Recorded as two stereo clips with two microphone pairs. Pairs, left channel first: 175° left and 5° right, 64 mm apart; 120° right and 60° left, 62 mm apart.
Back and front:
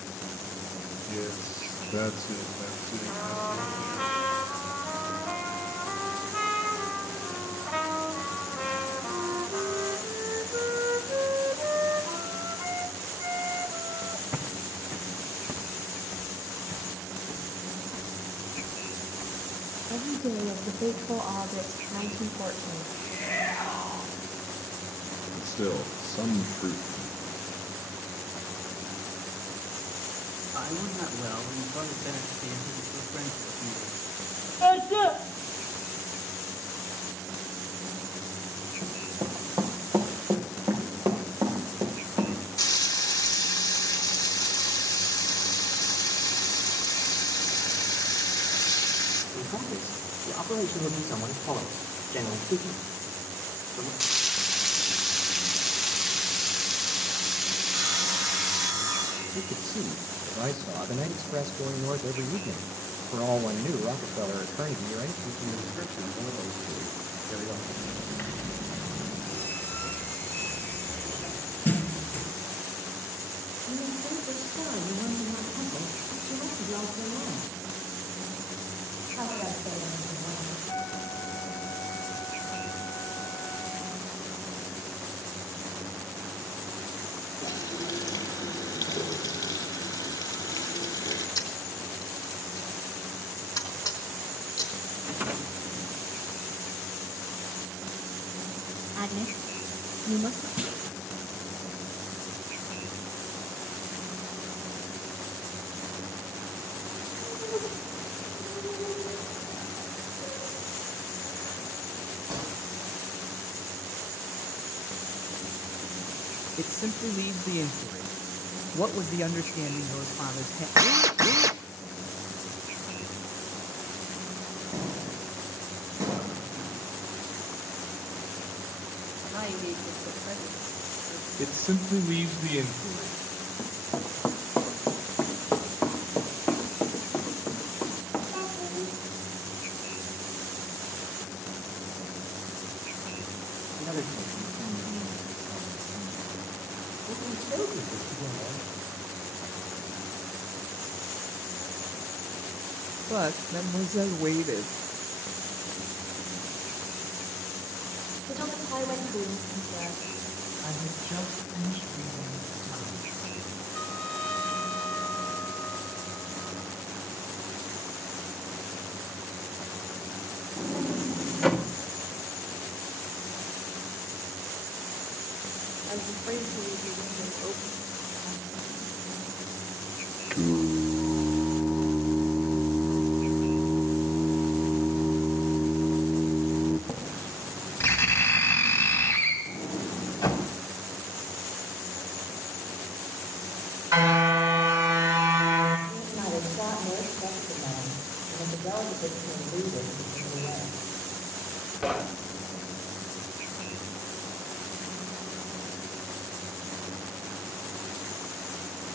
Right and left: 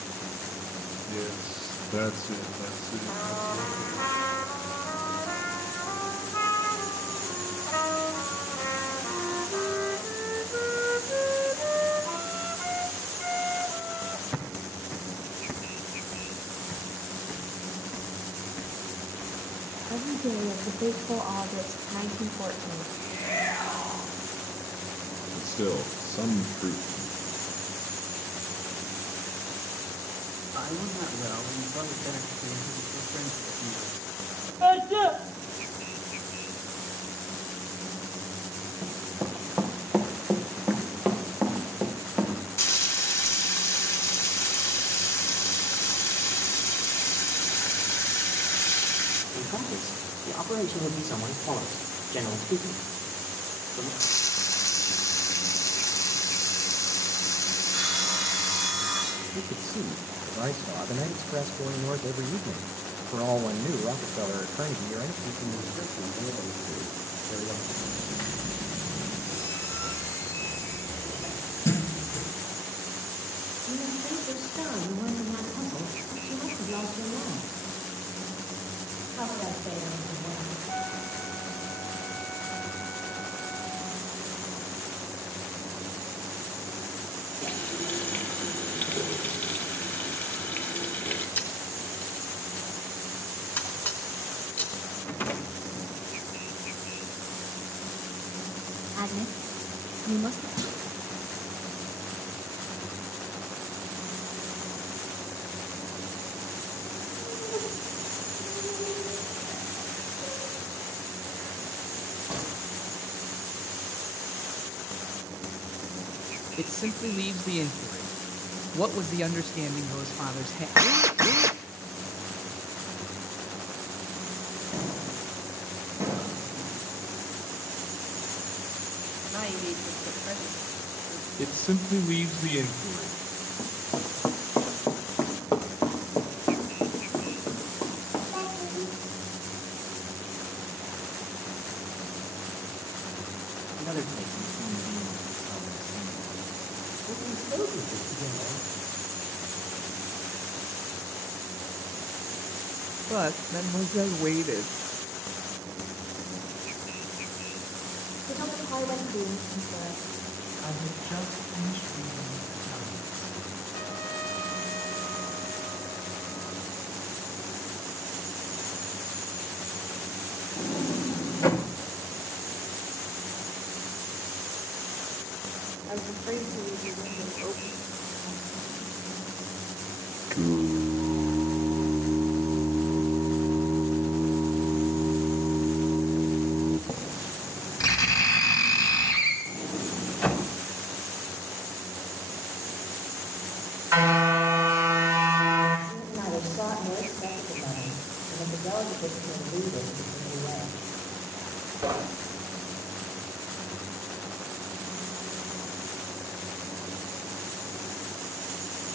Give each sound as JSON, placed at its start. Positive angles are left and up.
{"t": 1.1, "sound": "a man speaking", "azimuth_deg": 100, "distance_m": 1.2}
{"t": 3.1, "sound": "a trumpet", "azimuth_deg": -85, "distance_m": 4.5}
{"t": 9.0, "sound": "a flute", "azimuth_deg": -5, "distance_m": 0.9}
{"t": 14.3, "sound": "footsteps", "azimuth_deg": -35, "distance_m": 2.0}
{"t": 19.9, "sound": "a woman speaking", "azimuth_deg": 25, "distance_m": 1.6}
{"t": 22.9, "sound": "a shout", "azimuth_deg": -120, "distance_m": 8.0}
{"t": 25.3, "sound": "a man speaking", "azimuth_deg": -155, "distance_m": 1.0}
{"t": 30.5, "sound": "a man speaking", "azimuth_deg": 45, "distance_m": 2.5}
{"t": 34.6, "sound": "a scream", "azimuth_deg": 120, "distance_m": 0.7}
{"t": 38.8, "sound": "running footsteps", "azimuth_deg": -20, "distance_m": 3.0}
{"t": 42.6, "sound": "frying", "azimuth_deg": -165, "distance_m": 1.2}
{"t": 49.3, "sound": "a man speaking", "azimuth_deg": -135, "distance_m": 2.5}
{"t": 54.0, "sound": "frying", "azimuth_deg": -85, "distance_m": 0.6}
{"t": 57.7, "sound": "sawing", "azimuth_deg": -25, "distance_m": 5.0}
{"t": 59.4, "sound": "a man speaking", "azimuth_deg": 30, "distance_m": 0.9}
{"t": 65.2, "sound": "a man speaking", "azimuth_deg": -90, "distance_m": 6.0}
{"t": 67.7, "sound": "writing", "azimuth_deg": -125, "distance_m": 10.0}
{"t": 69.3, "sound": "a squeak", "azimuth_deg": -135, "distance_m": 1.5}
{"t": 73.7, "sound": "a man speaking", "azimuth_deg": -15, "distance_m": 4.5}
{"t": 79.2, "sound": "a woman speaking", "azimuth_deg": -40, "distance_m": 4.0}
{"t": 80.7, "sound": "a flute", "azimuth_deg": -145, "distance_m": 7.5}
{"t": 87.4, "sound": "a running tap", "azimuth_deg": -175, "distance_m": 5.0}
{"t": 91.3, "sound": "a camera shutter", "azimuth_deg": -175, "distance_m": 4.5}
{"t": 95.0, "sound": "a rattle", "azimuth_deg": -60, "distance_m": 0.9}
{"t": 99.0, "sound": "a woman speaking", "azimuth_deg": 20, "distance_m": 1.4}
{"t": 100.6, "sound": "a clunk", "azimuth_deg": 65, "distance_m": 0.6}
{"t": 107.2, "sound": "laughter", "azimuth_deg": -150, "distance_m": 4.0}
{"t": 112.3, "sound": "a gunshot", "azimuth_deg": -5, "distance_m": 5.5}
{"t": 116.6, "sound": "a man speaking", "azimuth_deg": 170, "distance_m": 0.6}
{"t": 120.8, "sound": "a drill", "azimuth_deg": 30, "distance_m": 0.5}
{"t": 124.7, "sound": "a thud", "azimuth_deg": 20, "distance_m": 9.5}
{"t": 129.3, "sound": "a woman speaking", "azimuth_deg": -15, "distance_m": 2.5}
{"t": 131.4, "sound": "a man speaking", "azimuth_deg": -55, "distance_m": 1.2}
{"t": 133.6, "sound": "running footsteps", "azimuth_deg": -130, "distance_m": 1.5}
{"t": 138.3, "sound": "a child speaking", "azimuth_deg": -10, "distance_m": 4.5}
{"t": 143.8, "sound": "a man speaking", "azimuth_deg": -40, "distance_m": 1.6}
{"t": 147.1, "sound": "a man speaking", "azimuth_deg": 30, "distance_m": 3.0}
{"t": 153.1, "sound": "a woman speaking", "azimuth_deg": 10, "distance_m": 0.7}
{"t": 158.3, "sound": "a woman speaking", "azimuth_deg": -100, "distance_m": 3.0}
{"t": 160.6, "sound": "a woman speaking", "azimuth_deg": -60, "distance_m": 6.0}
{"t": 163.7, "sound": "a trumpet", "azimuth_deg": -115, "distance_m": 4.0}
{"t": 170.6, "sound": "a sliding door", "azimuth_deg": -95, "distance_m": 1.8}
{"t": 175.9, "sound": "a woman speaking", "azimuth_deg": 20, "distance_m": 3.5}
{"t": 180.3, "sound": "singing", "azimuth_deg": 75, "distance_m": 1.0}
{"t": 186.9, "sound": "writing", "azimuth_deg": -130, "distance_m": 4.5}
{"t": 189.4, "sound": "a sliding door", "azimuth_deg": 180, "distance_m": 2.5}
{"t": 193.9, "sound": "a car horn", "azimuth_deg": 20, "distance_m": 4.5}
{"t": 195.9, "sound": "a woman speaking", "azimuth_deg": -140, "distance_m": 4.5}
{"t": 201.8, "sound": "knocking", "azimuth_deg": 75, "distance_m": 0.8}